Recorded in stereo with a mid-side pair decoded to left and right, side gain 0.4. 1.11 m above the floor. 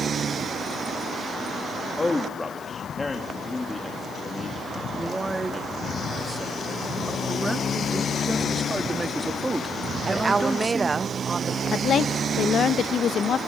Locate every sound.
2.0 s a man speaking: 20° left, 2.5 m
4.9 s a man speaking: 20° right, 1.7 m
10.1 s a woman speaking: 35° right, 1.1 m
11.7 s a woman speaking: 60° left, 0.8 m